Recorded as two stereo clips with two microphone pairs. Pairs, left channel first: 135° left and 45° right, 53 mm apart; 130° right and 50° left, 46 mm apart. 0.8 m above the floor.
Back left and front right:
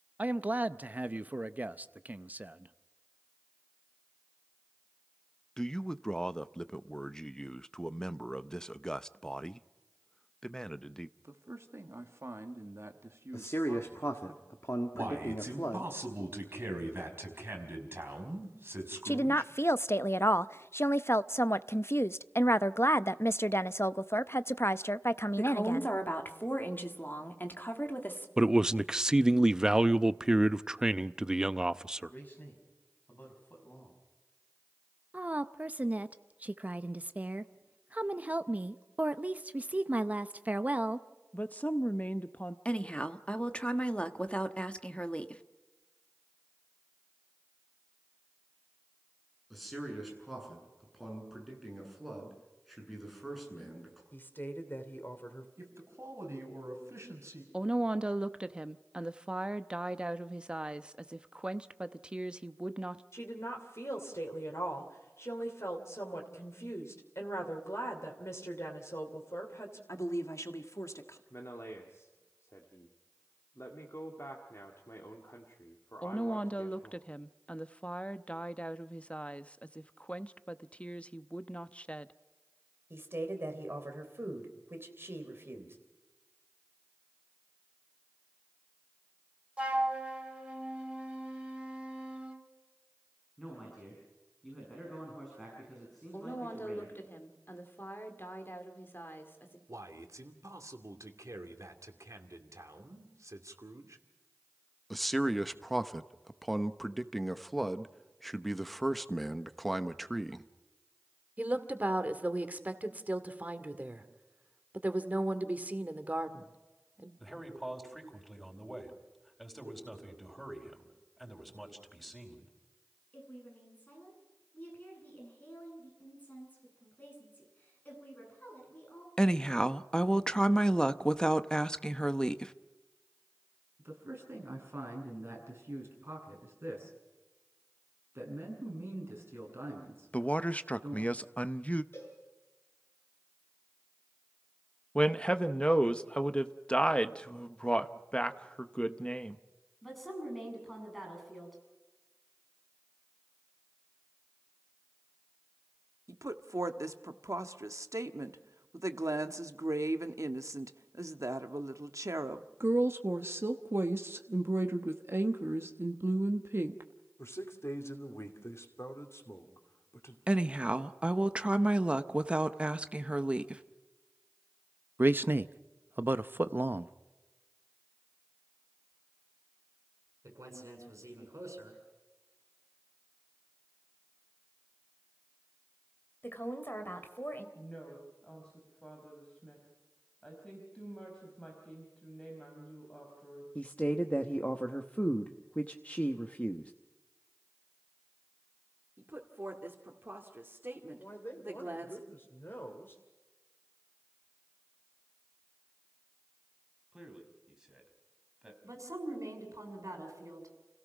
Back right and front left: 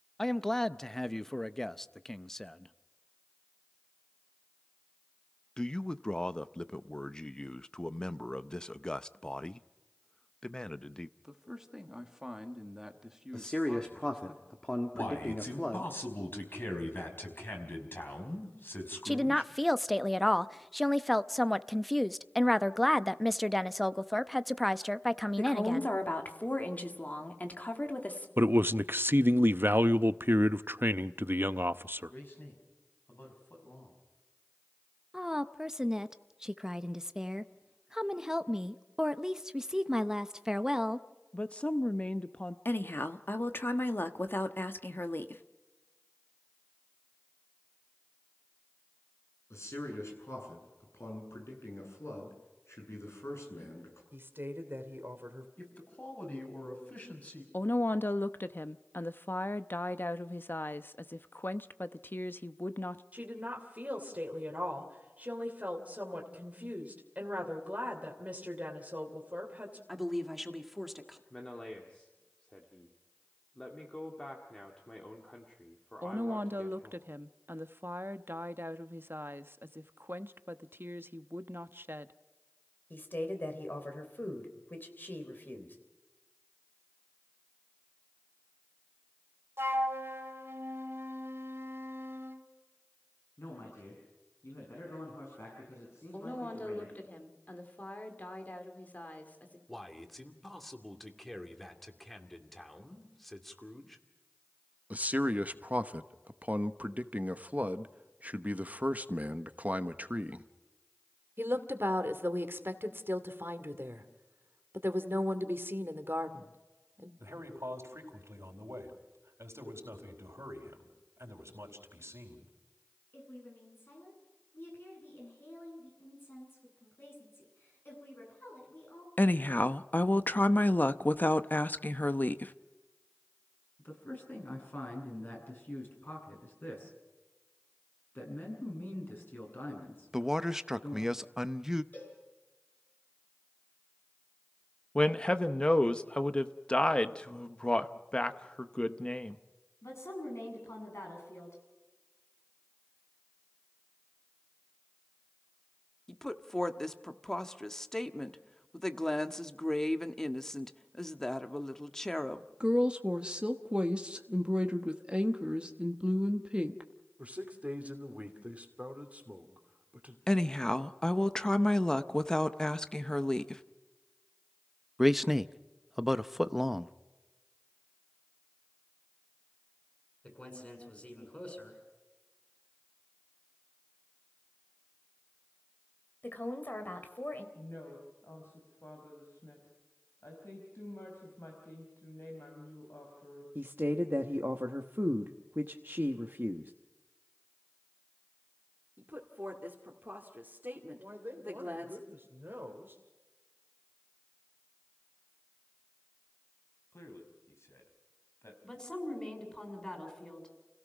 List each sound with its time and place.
0.2 s a man speaking: 65° right, 0.6 m
5.6 s a man speaking: 170° right, 0.5 m
11.2 s a man speaking: 30° right, 1.9 m
13.3 s a man speaking: 160° left, 1.5 m
14.9 s a man speaking: 90° right, 4.5 m
19.1 s a woman speaking: 145° left, 0.5 m
25.4 s a woman speaking: straight behind, 2 m
28.4 s a man speaking: 35° left, 0.6 m
32.1 s a man speaking: 170° right, 7 m
35.1 s a woman speaking: 20° right, 0.8 m
41.3 s a woman speaking: straight behind, 0.6 m
42.6 s a woman speaking: 160° right, 1.1 m
49.5 s a man speaking: 135° right, 8 m
54.1 s a woman speaking: 85° left, 2.5 m
55.6 s a man speaking: 80° right, 6.5 m
57.5 s a woman speaking: 115° right, 0.8 m
63.1 s a woman speaking: 105° left, 2.5 m
69.9 s a woman speaking: 135° left, 1.7 m
71.3 s a man speaking: 160° left, 2 m
76.0 s a woman speaking: 75° left, 0.8 m
82.9 s a woman speaking: 85° right, 3.5 m
89.6 s a flute: 25° left, 2.5 m
93.4 s a man speaking: 135° right, 7 m
96.1 s a woman speaking: straight behind, 3 m
99.7 s a man speaking: 45° right, 2.5 m
104.9 s a man speaking: 55° left, 0.9 m
111.4 s a woman speaking: 15° left, 2.0 m
117.2 s a man speaking: 50° left, 4.5 m
123.1 s a woman speaking: 165° right, 9.5 m
129.2 s a woman speaking: 155° right, 0.8 m
133.8 s a man speaking: 90° right, 8.5 m
140.1 s a man speaking: 125° left, 0.6 m
141.9 s a cowbell: straight behind, 7 m
144.9 s a man speaking: 175° right, 1.0 m
149.8 s a woman speaking: 135° right, 8.5 m
156.1 s a woman speaking: 55° right, 1.3 m
162.6 s a woman speaking: 15° right, 1.1 m
167.2 s a man speaking: 105° left, 2.5 m
170.3 s a woman speaking: 85° right, 0.9 m
175.0 s a man speaking: 35° right, 0.7 m
180.2 s a man speaking: 70° right, 7.5 m
186.2 s a woman speaking: 175° right, 3 m
187.6 s a woman speaking: 150° right, 4.5 m
193.6 s a woman speaking: 80° left, 1.0 m
199.0 s a woman speaking: 5° left, 2 m
201.0 s a man speaking: 90° left, 2.5 m
206.9 s a man speaking: 120° right, 4.5 m
208.6 s a woman speaking: 60° right, 6 m